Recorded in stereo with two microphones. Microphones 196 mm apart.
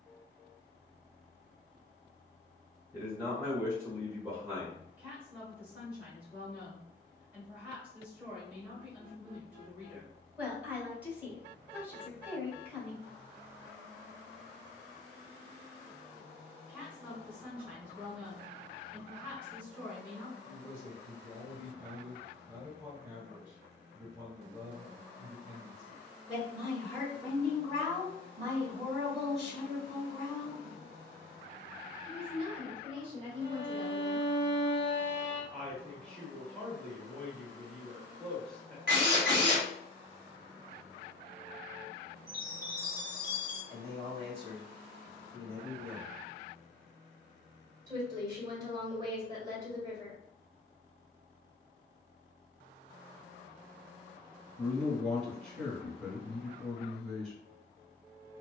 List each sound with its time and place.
2.9 s a man speaking: 15° right (ahead or behind), 1.7 m
5.0 s a woman speaking: 10° right (ahead or behind), 1.5 m
10.4 s a woman speaking: 10° right (ahead or behind), 1.1 m
16.7 s a woman speaking: 10° right (ahead or behind), 1.6 m
20.4 s a man speaking: 10° right (ahead or behind), 1.6 m
26.3 s a woman speaking: 35° right (ahead or behind), 1.8 m
32.0 s a woman speaking: 25° right (ahead or behind), 0.9 m
33.4 s a violin: 10° right (ahead or behind), 1.2 m
35.5 s a woman speaking: 5° left (ahead or behind), 0.9 m
38.9 s a drill: 65° right (ahead or behind), 1.3 m
42.3 s a chime: 15° right (ahead or behind), 1.5 m
43.7 s a man speaking: 30° right (ahead or behind), 1.5 m
47.9 s a woman speaking: 20° right (ahead or behind), 1.6 m
54.6 s a man speaking: 5° left (ahead or behind), 1.3 m